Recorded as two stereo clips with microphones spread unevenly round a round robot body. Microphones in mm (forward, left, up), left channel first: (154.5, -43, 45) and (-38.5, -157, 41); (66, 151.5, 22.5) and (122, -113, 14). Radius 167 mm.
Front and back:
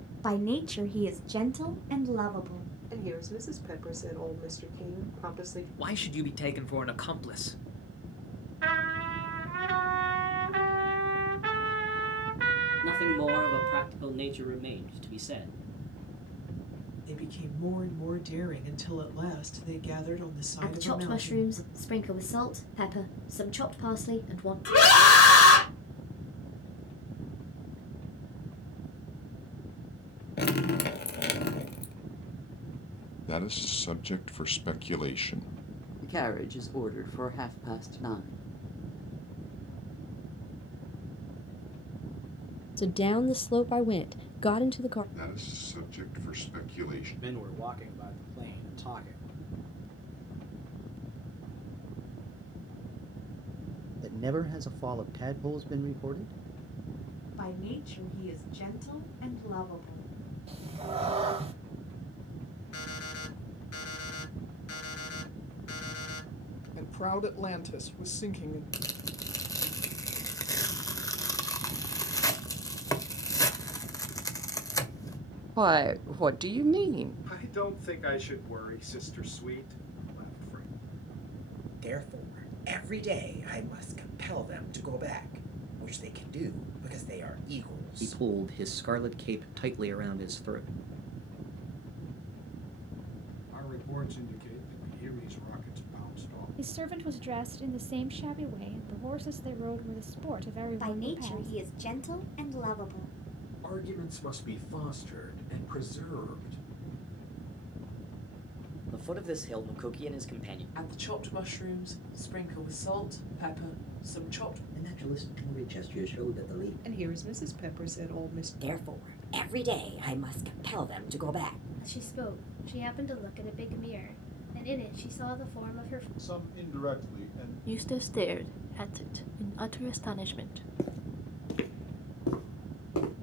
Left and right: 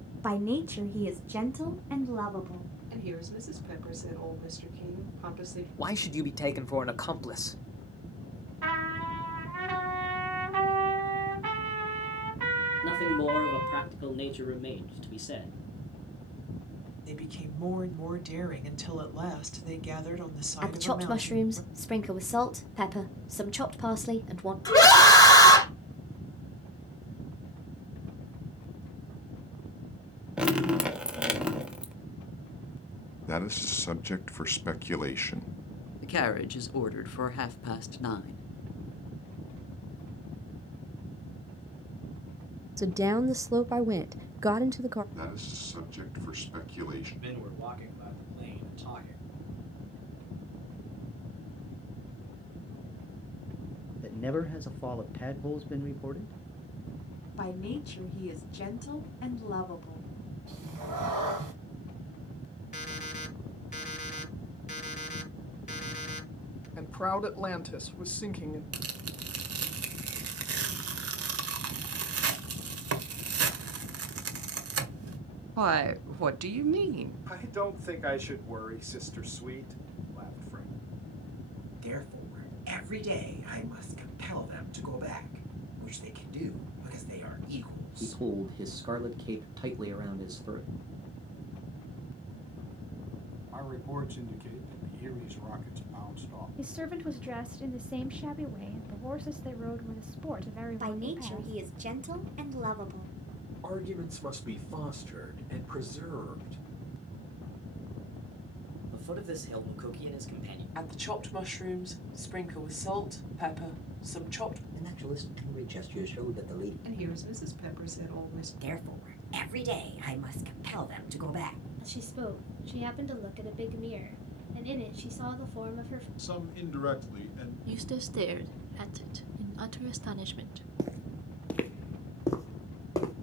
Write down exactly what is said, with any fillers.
By nature, he is gentle and lovable. And here's Missus Pepper, said old Mister King, pompously. Why should you be taken for an accomplice? Nothing more of a practical nature remained to be said. They became more and more daring until at last they gathered on the side Add the of chopped mushrooms, sprinkle with salt, pepper, some chopped parsley, and one... That is a subject for speculation. The carriage is ordered for half past nine. So down the slope I went, got into the car. That is a subject for speculation. Men were walking about the plane and talking. That never has a fall of tadpoles been reported? By nature, he is gentle and lovable. And proud Atlantis was sinking in... Why, what do you mean? I don't think I should worry, Sister Sweet, laughed Frank. Therefore, every day I must compel them to go back, which they can do because they are equals. He pulled his scarlet cape tightly around his throat. Our reports indicate that the Erie's rockets bounced off. His servant was dressed in the same shabby way, and the horses they rode were the sport of every By nature, he is gentle and lovable. Arguments must be fostered and preserved. At the foot of this hill, Mukoki and his companion. Add the chopped mushrooms, sprinkle with salt, pepper, some chopped... The naturalistic Tory gesture showed that the lead... And here's Missus Pepper, said old Miss... Therefore, every day I must compel them to go back. As she spoke, she happened to look at a big mirror, and in it she saw the form of her... Some indirectly and... Eustace stared at it in utter astonishment.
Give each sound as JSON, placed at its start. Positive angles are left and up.
{"t": 0.2, "sound": "a woman speaking", "azimuth_deg": -15, "distance_m": 1.1}
{"t": 2.9, "sound": "a woman speaking", "azimuth_deg": -75, "distance_m": 2.5}
{"t": 5.8, "sound": "a man speaking", "azimuth_deg": 25, "distance_m": 1.0}
{"t": 8.6, "sound": "a trumpet", "azimuth_deg": -120, "distance_m": 1.8}
{"t": 12.8, "sound": "a man speaking", "azimuth_deg": 165, "distance_m": 1.7}
{"t": 17.1, "sound": "a woman speaking", "azimuth_deg": 10, "distance_m": 4.5}
{"t": 20.6, "sound": "a woman speaking", "azimuth_deg": 10, "distance_m": 1.1}
{"t": 24.6, "sound": "a scream", "azimuth_deg": 25, "distance_m": 4.0}
{"t": 30.4, "sound": "dripping", "azimuth_deg": 5, "distance_m": 1.4}
{"t": 33.3, "sound": "a man speaking", "azimuth_deg": 30, "distance_m": 0.7}
{"t": 36.0, "sound": "a woman speaking", "azimuth_deg": 105, "distance_m": 0.8}
{"t": 42.8, "sound": "a woman speaking", "azimuth_deg": -15, "distance_m": 0.6}
{"t": 45.1, "sound": "a man speaking", "azimuth_deg": -5, "distance_m": 5.0}
{"t": 47.2, "sound": "a man speaking", "azimuth_deg": -75, "distance_m": 2.0}
{"t": 54.0, "sound": "a man speaking", "azimuth_deg": 180, "distance_m": 0.5}
{"t": 57.4, "sound": "a woman speaking", "azimuth_deg": 55, "distance_m": 1.6}
{"t": 60.5, "sound": "a cat meowing", "azimuth_deg": -85, "distance_m": 2.0}
{"t": 62.7, "sound": "an alarm clock", "azimuth_deg": 40, "distance_m": 3.5}
{"t": 66.8, "sound": "a woman speaking", "azimuth_deg": 20, "distance_m": 1.1}
{"t": 68.7, "sound": "tearing paper", "azimuth_deg": -45, "distance_m": 1.7}
{"t": 75.6, "sound": "a woman speaking", "azimuth_deg": -80, "distance_m": 0.9}
{"t": 77.3, "sound": "a man speaking", "azimuth_deg": 0, "distance_m": 4.5}
{"t": 81.8, "sound": "a woman speaking", "azimuth_deg": -110, "distance_m": 3.0}
{"t": 88.0, "sound": "a man speaking", "azimuth_deg": -150, "distance_m": 0.6}
{"t": 93.5, "sound": "a man speaking", "azimuth_deg": 5, "distance_m": 5.0}
{"t": 96.6, "sound": "a woman speaking", "azimuth_deg": -155, "distance_m": 1.0}
{"t": 100.8, "sound": "a woman speaking", "azimuth_deg": -20, "distance_m": 2.0}
{"t": 103.6, "sound": "a man speaking", "azimuth_deg": 0, "distance_m": 3.0}
{"t": 108.9, "sound": "a man speaking", "azimuth_deg": -65, "distance_m": 2.5}
{"t": 110.8, "sound": "a woman speaking", "azimuth_deg": 10, "distance_m": 4.5}
{"t": 114.8, "sound": "a man speaking", "azimuth_deg": -10, "distance_m": 4.5}
{"t": 116.8, "sound": "a woman speaking", "azimuth_deg": -105, "distance_m": 2.0}
{"t": 118.6, "sound": "a woman speaking", "azimuth_deg": -80, "distance_m": 1.8}
{"t": 121.8, "sound": "a woman speaking", "azimuth_deg": -15, "distance_m": 1.7}
{"t": 126.2, "sound": "a man speaking", "azimuth_deg": 105, "distance_m": 1.0}
{"t": 127.7, "sound": "a woman speaking", "azimuth_deg": -50, "distance_m": 1.0}
{"t": 130.8, "sound": "footsteps", "azimuth_deg": -25, "distance_m": 0.6}